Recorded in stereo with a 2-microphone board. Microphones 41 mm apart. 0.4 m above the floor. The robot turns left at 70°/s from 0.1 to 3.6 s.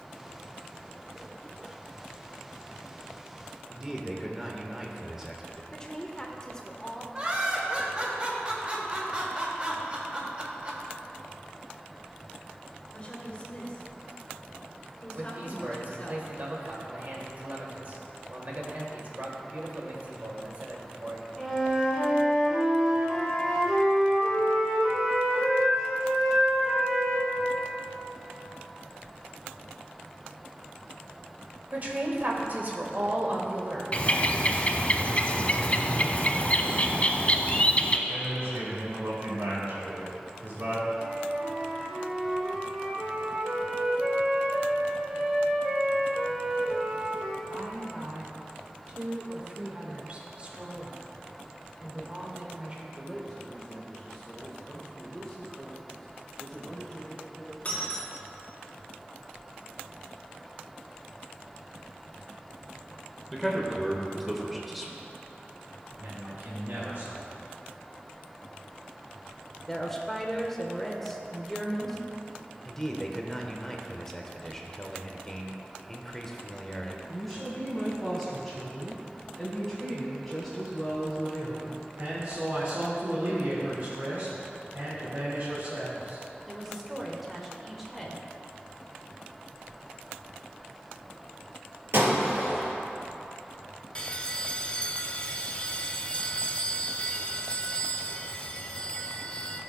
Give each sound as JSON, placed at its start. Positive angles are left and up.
{"t": 3.7, "sound": "a man speaking", "side_deg": -15, "distance_m": 1.1}
{"t": 5.7, "sound": "a woman speaking", "side_deg": 20, "distance_m": 0.9}
{"t": 7.1, "sound": "laughter", "side_deg": -30, "distance_m": 1.4}
{"t": 12.9, "sound": "a woman speaking", "side_deg": 35, "distance_m": 1.7}
{"t": 15.2, "sound": "a man speaking", "side_deg": -45, "distance_m": 1.6}
{"t": 21.4, "sound": "a flute", "side_deg": -10, "distance_m": 1.9}
{"t": 31.7, "sound": "a woman speaking", "side_deg": -45, "distance_m": 1.3}
{"t": 33.9, "sound": "a bird", "side_deg": 35, "distance_m": 0.5}
{"t": 38.1, "sound": "a man speaking", "side_deg": -70, "distance_m": 3.0}
{"t": 40.9, "sound": "a flute", "side_deg": -25, "distance_m": 1.1}
{"t": 47.5, "sound": "a woman speaking", "side_deg": -30, "distance_m": 1.2}
{"t": 52.9, "sound": "a man speaking", "side_deg": 10, "distance_m": 1.3}
{"t": 57.6, "sound": "breaking glass", "side_deg": 40, "distance_m": 2.5}
{"t": 63.3, "sound": "a man speaking", "side_deg": 0, "distance_m": 1.2}
{"t": 66.0, "sound": "a man speaking", "side_deg": -60, "distance_m": 2.5}
{"t": 69.7, "sound": "a woman speaking", "side_deg": 10, "distance_m": 0.9}
{"t": 72.7, "sound": "a man speaking", "side_deg": 10, "distance_m": 0.9}
{"t": 77.1, "sound": "a woman speaking", "side_deg": 0, "distance_m": 2.5}
{"t": 82.0, "sound": "a man speaking", "side_deg": -50, "distance_m": 2.5}
{"t": 86.5, "sound": "a woman speaking", "side_deg": -5, "distance_m": 1.0}
{"t": 91.9, "sound": "breaking glass", "side_deg": -70, "distance_m": 3.0}
{"t": 94.0, "sound": "a bell", "side_deg": 25, "distance_m": 0.6}